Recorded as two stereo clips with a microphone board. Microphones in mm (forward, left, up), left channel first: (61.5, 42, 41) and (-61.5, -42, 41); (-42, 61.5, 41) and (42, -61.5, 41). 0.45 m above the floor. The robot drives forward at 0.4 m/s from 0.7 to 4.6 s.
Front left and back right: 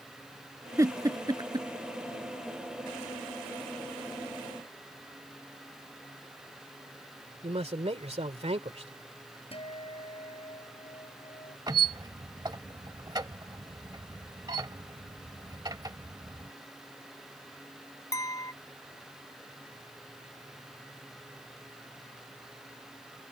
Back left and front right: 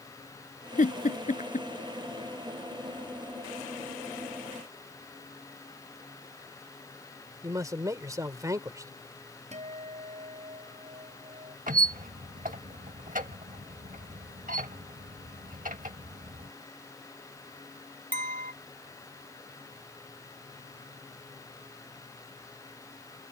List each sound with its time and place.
0.8 s a giggle: 145° left; by 1.7 s 155° left
7.4 s a man speaking: 115° right
9.5 s a guitar: 15° right
11.7 s a squeak: 85° right
18.1 s a clink: 30° right